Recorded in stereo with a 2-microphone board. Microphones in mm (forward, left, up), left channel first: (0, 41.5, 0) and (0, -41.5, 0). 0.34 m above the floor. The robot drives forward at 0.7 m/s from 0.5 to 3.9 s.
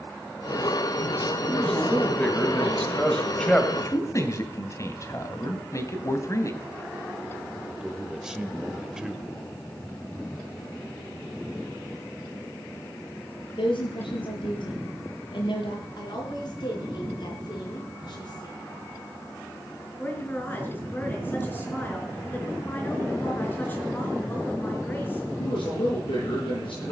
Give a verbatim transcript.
It's a little bigger than its cousin Chevy. Two things it contains, however, make it worth reading. I've seen one or two. Those impressions are deep, and no doubt I always did hate that thing, she said. For in her eyes was burning such a smile that if I only thought I touched her mom in love with my grace. It was a little bigger than its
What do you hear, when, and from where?
1.5 s a man speaking: 5° left (ahead or behind), 3 m; by 3.6 s 10° left (ahead or behind), 1.8 m
3.8 s a man speaking: 40° left (ahead or behind), 1.8 m
7.7 s a man speaking: 10° right (ahead or behind), 0.9 m
13.6 s a woman speaking: 80° left, 6.5 m
16.0 s a woman speaking: 60° left (ahead or behind), 5 m
20.0 s a woman speaking: 25° left (ahead or behind), 4.5 m
25.4 s a man speaking: 80° left, 8.5 m